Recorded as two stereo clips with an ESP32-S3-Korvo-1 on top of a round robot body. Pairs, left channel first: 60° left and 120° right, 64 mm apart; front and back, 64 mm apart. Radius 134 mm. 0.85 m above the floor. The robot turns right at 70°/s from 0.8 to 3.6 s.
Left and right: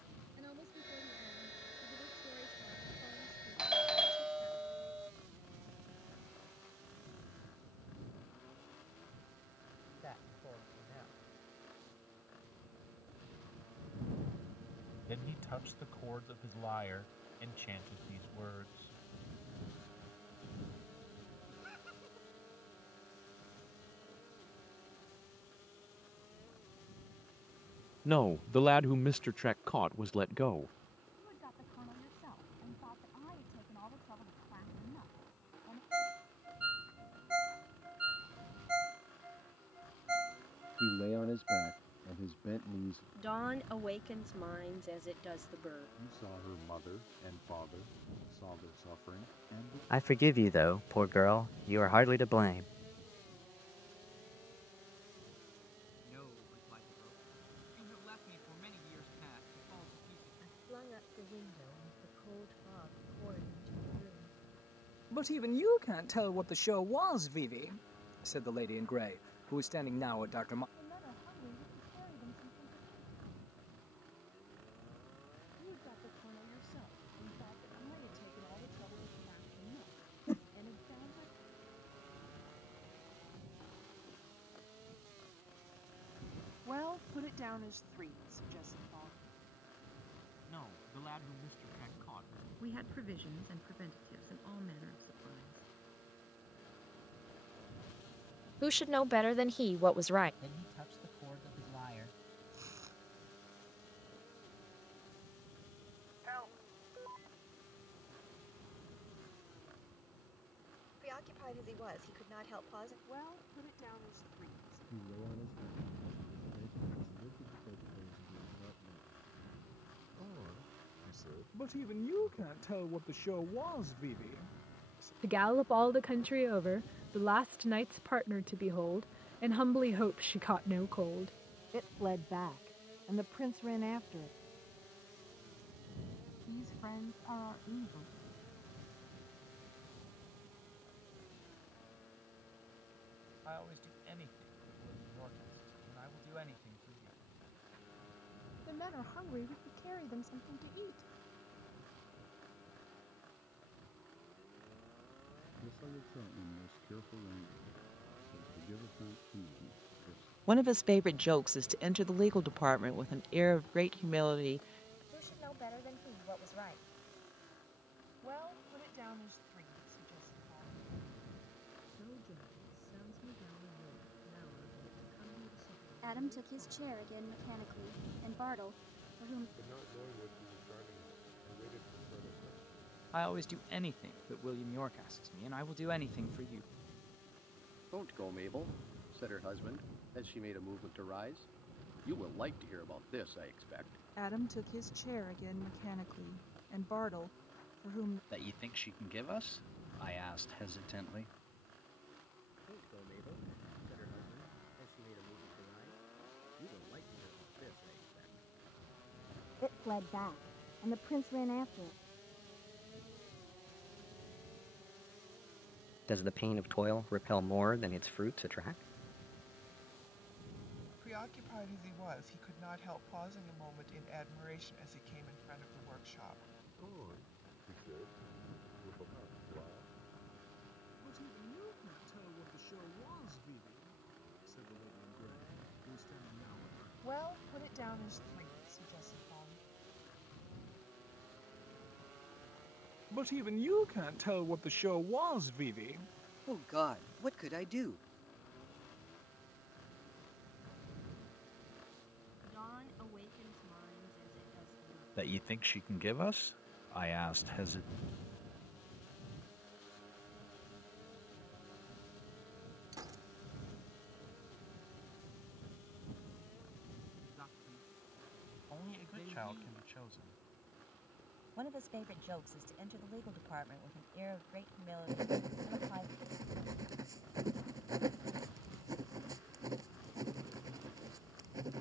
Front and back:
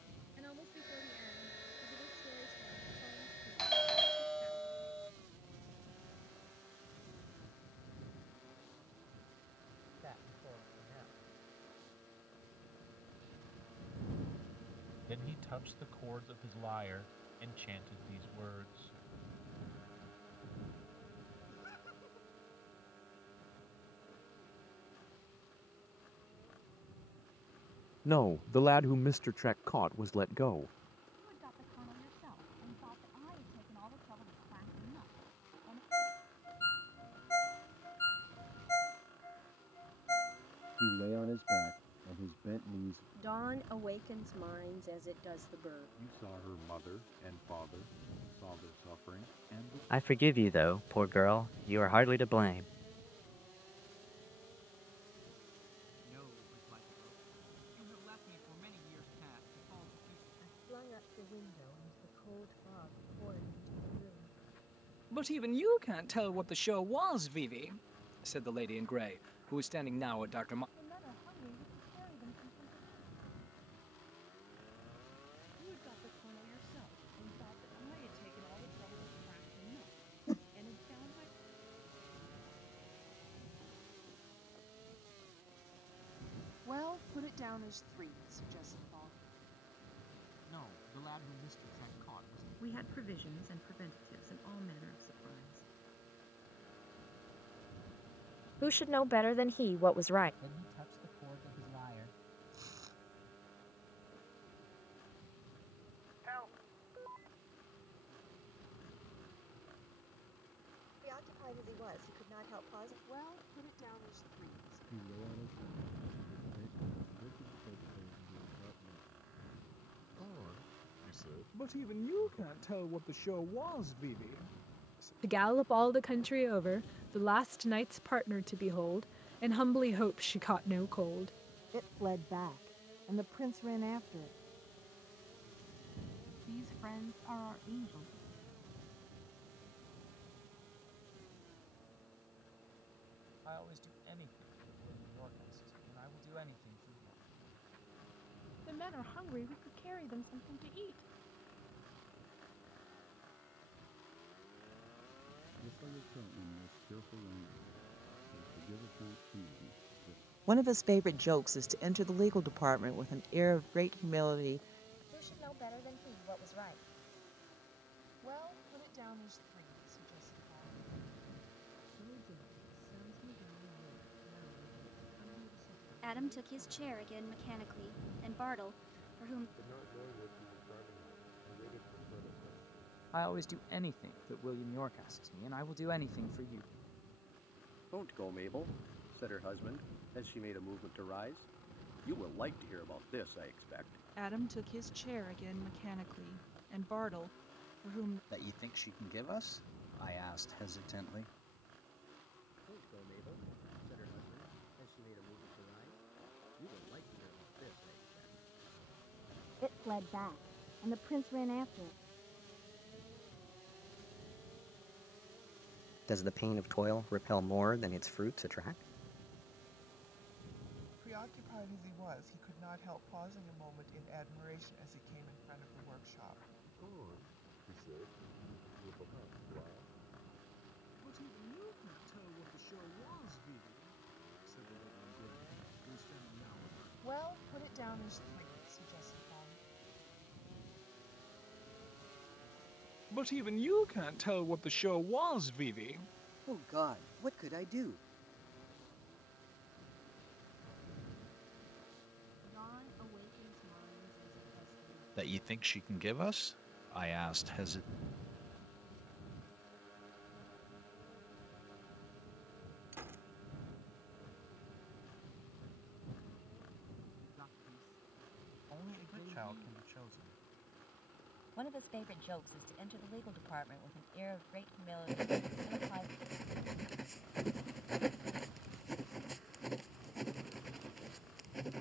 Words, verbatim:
And almost before the end, the village story starts falling asleep on the plastic couch. That before me now. Then he touched the chords of his lyre and chanted these words. No, the lad whom Mister Trek caught was let go. You had got the kernel yourself and thought that I had taken all the trouble to crack the nut. He lay on his back on his bent knees. Dawn awakens minds as it does the bird. You saw her mother and father, saw their suffering, and... I forgive you, though, poor girl. You are hardly to blame. No, replied the girl. You have left me for many years past to fall to pieces. I flung up the window and the cold fog poured into the room. But even you can't tell what the show was, Vivi, said the lady in grey, who was standing now at Doctor Ma... Well, put it down as three, suggested Paul. No, the lad whom Mister Trek caught was... We had provisions and preventatives and all manner of supplies. Who should know better than he what was right? Then he touched the chords of his lyre. Help! Preoccupied as he was, he could not help pausing. Well, put it down as three. He lay on his back. But even you can't tell what the show was, Vivi. To gallop all the country over, the last knight's partner to behold, and humbly hope she caught no cold. It fled back, and the prince ran after it. These friends are our angels. I always do anything for the living Yorkists, and I will do anything for you. The men are hungry. We could carry them something to eat. This I will tell in most careful language, so forgive us not too long. This... One of his favorite jokes is to enter the legal department with an air of great humility. Who should know better than he what was right? Well, put it down as three, suggested Paul. Bell Jenkins sounds me down the road an hour ago to come here to supper. Adam took his chair again mechanically, and Bartle, for whom... But not knowing what you were charging us, I waited for further questions. I always do anything that William York asks me, and I will do anything for you. Don't go, Mabel, said her husband, as she made a movement to rise. You will like to hear about this, I expect. Adam took his chair again mechanically, and Bartle, for whom... That you think she can give us? I asked hesitantly. Don't go, Mabel, said her husband, as she made a movement to rise. You will like to hear about this, I expect. It fled back, and the prince ran after it. Does the pain of toil repel more than its fruits attract? Preoccupied as he was, he could not help pausing a moment in admiration as he came in front of the workshop. Go on, he said, with a mock laugh. But even you can't tell what the show was, Vivi, said the lady in grey, who was standing now at Doctor Well, put it down as three, suggested Paul. But even you can't tell what the show was, Vivi. Oh, God, what could I do? Dawn awakens minds as it does the bird. That you think she can give us? I asked hesitantly. Only a good child can be chosen. One of his favorite jokes is to enter the legal department with an air of great humility and apply...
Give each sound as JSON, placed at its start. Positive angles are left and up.
{"t": 0.4, "sound": "a woman speaking", "azimuth_deg": -115}
{"t": 3.6, "sound": "a doorbell", "azimuth_deg": -65}
{"t": 10.0, "sound": "a man speaking", "azimuth_deg": 130}
{"t": 15.1, "sound": "a man speaking", "azimuth_deg": 115}
{"t": 21.5, "sound": "laughter", "azimuth_deg": -35}
{"t": 28.1, "sound": "a man speaking", "azimuth_deg": -15}
{"t": 31.2, "sound": "a woman speaking", "azimuth_deg": 110}
{"t": 35.9, "sound": "a ringtone", "azimuth_deg": -45}
{"t": 40.8, "sound": "a man speaking", "azimuth_deg": 130}
{"t": 43.1, "sound": "a woman speaking", "azimuth_deg": 160}
{"t": 46.0, "sound": "a man speaking", "azimuth_deg": 60}
{"t": 49.9, "sound": "a man speaking", "azimuth_deg": 45}
{"t": 56.0, "sound": "a man speaking", "azimuth_deg": 125}
{"t": 60.4, "sound": "a woman speaking", "azimuth_deg": -25}
{"t": 65.1, "sound": "a man speaking", "azimuth_deg": 85}
{"t": 70.8, "sound": "a woman speaking", "azimuth_deg": 60}
{"t": 75.6, "sound": "a woman speaking", "azimuth_deg": 80}
{"t": 80.3, "sound": "a whoosh", "azimuth_deg": 15}
{"t": 86.7, "sound": "a woman speaking", "azimuth_deg": -165}
{"t": 90.5, "sound": "a man speaking", "azimuth_deg": 0}
{"t": 92.6, "sound": "a woman speaking", "azimuth_deg": -55}
{"t": 98.6, "sound": "a woman speaking", "azimuth_deg": -25}
{"t": 100.4, "sound": "a man speaking", "azimuth_deg": 150}
{"t": 102.5, "sound": "tearing paper", "azimuth_deg": -155}
{"t": 106.2, "sound": "a man speaking", "azimuth_deg": -145}
{"t": 111.0, "sound": "a woman speaking", "azimuth_deg": 155}
{"t": 113.1, "sound": "a woman speaking", "azimuth_deg": 20}
{"t": 114.9, "sound": "a man speaking", "azimuth_deg": 55}
{"t": 120.2, "sound": "a man speaking", "azimuth_deg": -100}
{"t": 121.5, "sound": "a man speaking", "azimuth_deg": 25}
{"t": 125.2, "sound": "a woman speaking", "azimuth_deg": -85}
{"t": 131.7, "sound": "a woman speaking", "azimuth_deg": 175}
{"t": 136.5, "sound": "a woman speaking", "azimuth_deg": 90}
{"t": 143.4, "sound": "a man speaking", "azimuth_deg": -175}
{"t": 148.7, "sound": "a woman speaking", "azimuth_deg": 60}
{"t": 155.6, "sound": "a man speaking", "azimuth_deg": 135}
{"t": 160.5, "sound": "a woman speaking", "azimuth_deg": 170}
{"t": 165.1, "sound": "a woman speaking", "azimuth_deg": 20}
{"t": 168.2, "sound": "a woman speaking", "azimuth_deg": -170}
{"t": 172.0, "sound": "a woman speaking", "azimuth_deg": 155}
{"t": 176.0, "sound": "a woman speaking", "azimuth_deg": -95}
{"t": 179.6, "sound": "a man speaking", "azimuth_deg": -20}
{"t": 183.1, "sound": "a man speaking", "azimuth_deg": -15}
{"t": 187.9, "sound": "a man speaking", "azimuth_deg": -50}
{"t": 194.2, "sound": "a woman speaking", "azimuth_deg": 90}
{"t": 198.3, "sound": "a man speaking", "azimuth_deg": -5}
{"t": 202.7, "sound": "a man speaking", "azimuth_deg": 20}
{"t": 209.6, "sound": "a woman speaking", "azimuth_deg": 110}
{"t": 216.1, "sound": "a man speaking", "azimuth_deg": 10}
{"t": 221.0, "sound": "a woman speaking", "azimuth_deg": 150}
{"t": 226.8, "sound": "a man speaking", "azimuth_deg": 180}
{"t": 231.0, "sound": "a man speaking", "azimuth_deg": 30}
{"t": 237.0, "sound": "a woman speaking", "azimuth_deg": 25}
{"t": 243.1, "sound": "a man speaking", "azimuth_deg": -70}
{"t": 246.5, "sound": "a man speaking", "azimuth_deg": 155}
{"t": 252.4, "sound": "a woman speaking", "azimuth_deg": 165}
{"t": 255.2, "sound": "a man speaking", "azimuth_deg": 100}
{"t": 262.9, "sound": "a gunshot", "azimuth_deg": -130}
{"t": 267.4, "sound": "a man speaking", "azimuth_deg": 165}
{"t": 268.7, "sound": "a man speaking", "azimuth_deg": 130}
{"t": 271.6, "sound": "a woman speaking", "azimuth_deg": -65}
{"t": 275.1, "sound": "writing", "azimuth_deg": -90}